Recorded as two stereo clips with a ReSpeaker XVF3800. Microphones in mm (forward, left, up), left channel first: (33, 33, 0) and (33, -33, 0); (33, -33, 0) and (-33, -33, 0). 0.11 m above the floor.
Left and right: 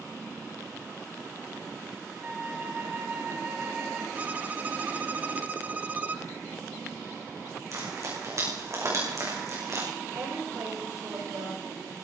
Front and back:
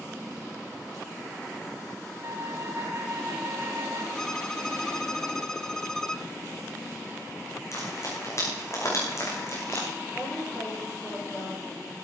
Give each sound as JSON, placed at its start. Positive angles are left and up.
{"t": 2.2, "sound": "a flute", "azimuth_deg": -150, "distance_m": 1.6}
{"t": 4.2, "sound": "a violin", "azimuth_deg": -70, "distance_m": 0.7}
{"t": 7.7, "sound": "frying", "azimuth_deg": -45, "distance_m": 6.0}
{"t": 10.2, "sound": "a woman speaking", "azimuth_deg": -60, "distance_m": 9.0}